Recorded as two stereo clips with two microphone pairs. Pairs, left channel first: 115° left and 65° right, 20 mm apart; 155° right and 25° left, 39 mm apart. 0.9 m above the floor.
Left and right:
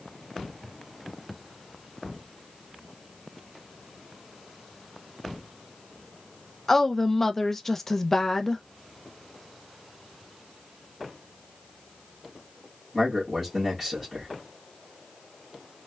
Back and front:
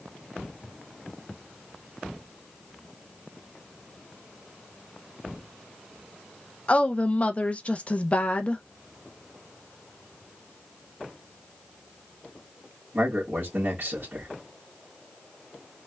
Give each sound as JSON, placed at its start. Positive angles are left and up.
{"t": 6.7, "sound": "a woman speaking", "azimuth_deg": 175, "distance_m": 0.5}
{"t": 12.9, "sound": "a man speaking", "azimuth_deg": 5, "distance_m": 1.4}